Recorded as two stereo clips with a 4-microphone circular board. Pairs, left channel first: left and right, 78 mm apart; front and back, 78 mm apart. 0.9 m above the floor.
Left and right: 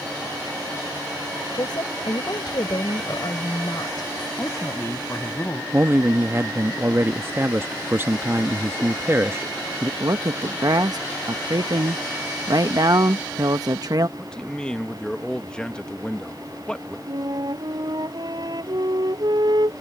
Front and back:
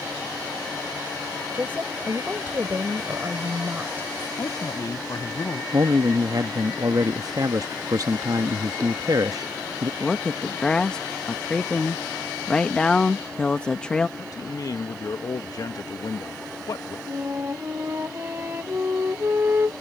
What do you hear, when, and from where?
1.5 s a woman speaking: 115° left
4.4 s a man speaking: 40° left
5.7 s a man speaking: 145° right
10.0 s a man speaking: 75° right
14.2 s a man speaking: 15° left
17.1 s a flute: 120° right